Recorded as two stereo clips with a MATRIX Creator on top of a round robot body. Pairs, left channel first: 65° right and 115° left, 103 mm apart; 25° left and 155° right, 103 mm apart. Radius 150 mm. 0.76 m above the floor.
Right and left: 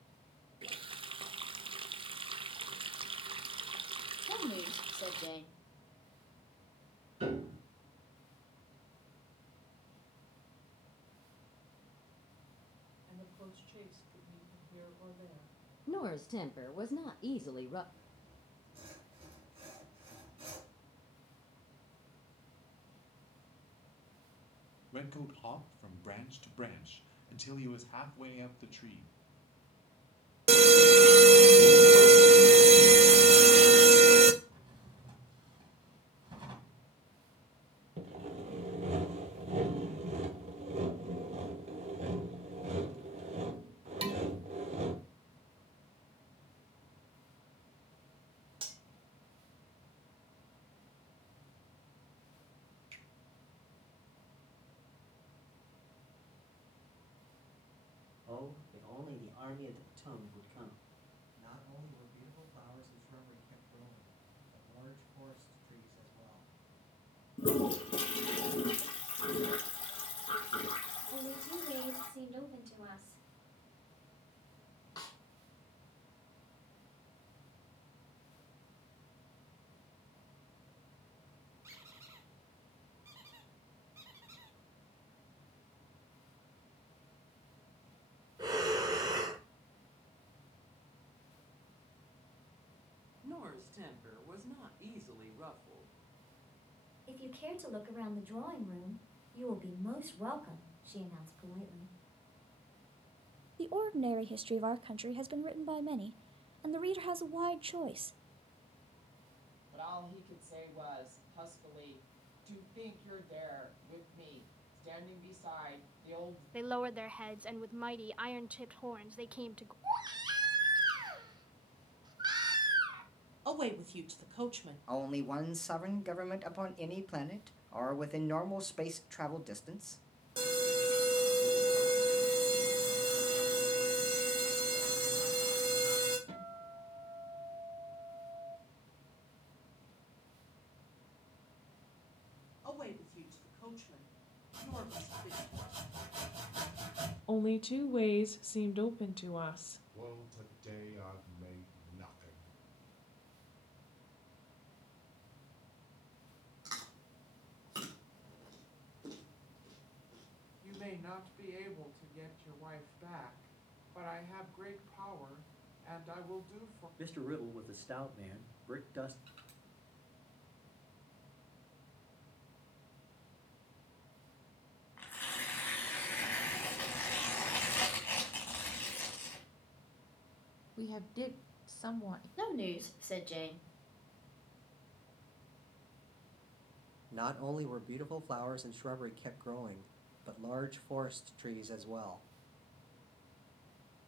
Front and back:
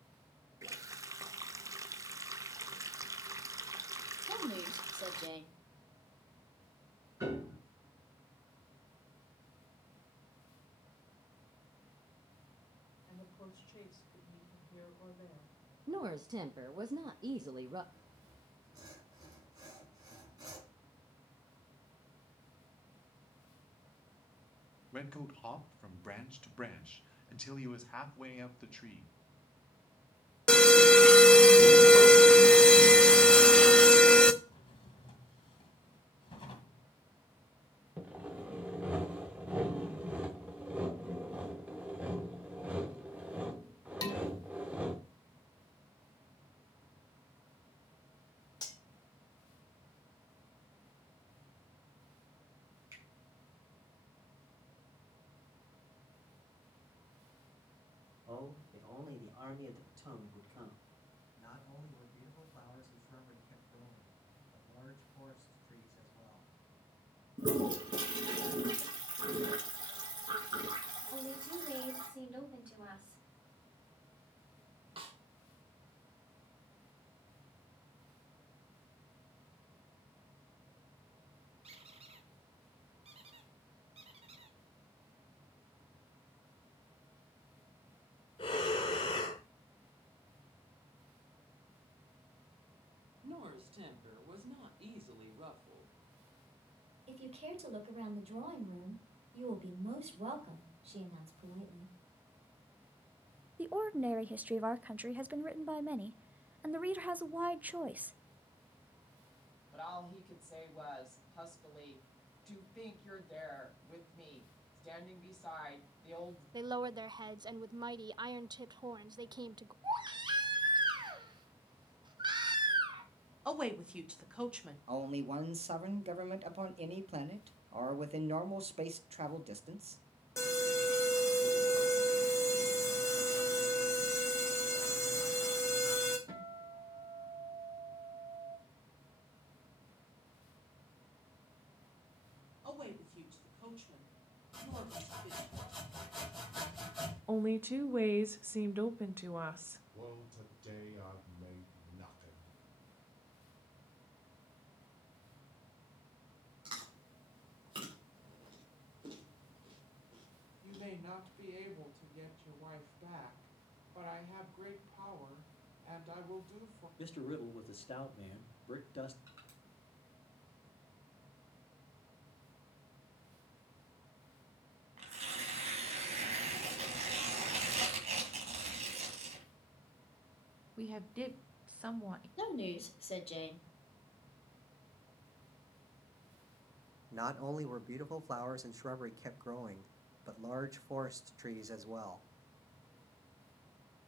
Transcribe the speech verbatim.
"Tell news," said Jane. And the post-chase could meet him here or there. Nora's temper was not easily ruffled. Redcoat hopped from branch to branch until he was halfway up the tree. Oh, if only the army of the Potomac would come. Not only were beautiful flowers and shrubbery kept growing, but large forest trees as well. Only two ways seemed open to us. Nora's temper was not easily ruffled. "If you care to look around the drawing room, you will be most welcome," she announced politely. The ordinary history of our country has been written by many, and the reader has a wide choice. But all he could say was, huskily, "To think you're there with me, standing beside the old..." They lowered their heads, and with mighty, iron-tipped horns, they came to... "Away with you to the coachman." "Only one sovereign government upon any planet, or within normal space travel distance." "Away with you to the coachman." "Only two ways seemed open to us." "Well, today I've made nothing." "You may not be able to get your wife back, but I have great power, and I will do for..." Mister Riddle was a stout man, brick dust. "We have dipped somewhat." "No news," said Jane. Not only were beautiful flowers and shrubbery kept growing, but large forest trees as well.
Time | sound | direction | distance
0.6 | a running tap | 145° left | 0.7 m
4.3 | a woman speaking | 115° right | 1.4 m
7.2 | a piano | 140° left | 6 m
13.1 | a woman speaking | 75° left | 3.5 m
15.9 | a woman speaking | 110° right | 0.8 m
17.9 | sawing | 150° left | 4 m
24.9 | a man speaking | 55° right | 1.8 m
30.5 | an alarm | 105° left | 0.9 m
34.4 | a drawer | 65° left | 1.9 m
38.0 | sawing | 125° left | 0.6 m
44.0 | dishes clattering | 75° left | 2.0 m
48.6 | cutlery clinking | 75° left | 2.0 m
52.9 | a finger snap | 140° left | 5.5 m
58.3 | a man speaking | 145° left | 5 m
61.4 | a man speaking | 85° left | 5 m
67.4 | a toilet flushing | 105° right | 2 m
71.1 | a woman speaking | 125° left | 7 m
75.0 | a snare drum | 120° right | 2.0 m
81.6 | a squeak | straight behind | 0.6 m
88.4 | breathing | 60° left | 0.5 m
93.2 | a woman speaking | straight behind | 2.5 m
97.1 | a woman speaking | 175° right | 3 m
103.6 | a woman speaking | 130° left | 0.7 m
109.7 | a woman speaking | 110° left | 6 m
116.5 | a woman speaking | 175° right | 0.5 m
119.8 | a baby crying | 160° left | 1.6 m
123.5 | a woman speaking | 125° left | 1.5 m
124.9 | a man speaking | 155° right | 1.2 m
130.4 | an alarm | 80° left | 2.5 m
136.3 | a guitar | 145° left | 4.5 m
142.6 | a woman speaking | 125° right | 3 m
144.5 | sawing | 110° left | 7 m
147.3 | a woman speaking | 90° right | 1.0 m
149.9 | a man speaking | 160° left | 3 m
156.7 | chewing | 165° left | 3.5 m
160.6 | a woman speaking | 175° right | 3.5 m
167.0 | a man speaking | 40° left | 1.9 m
169.3 | crushing | 140° left | 5 m
175.0 | tearing paper | 140° right | 1.6 m
180.8 | a woman speaking | 85° right | 1.2 m
182.4 | a woman speaking | 10° left | 2 m
187.1 | a man speaking | 150° left | 1.0 m